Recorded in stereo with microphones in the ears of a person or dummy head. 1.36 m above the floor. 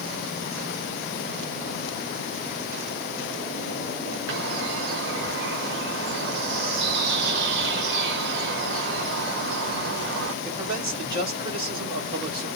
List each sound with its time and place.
4.3 s a bird: 60° right (ahead or behind), 0.9 m
10.4 s a man speaking: 20° right (ahead or behind), 1.8 m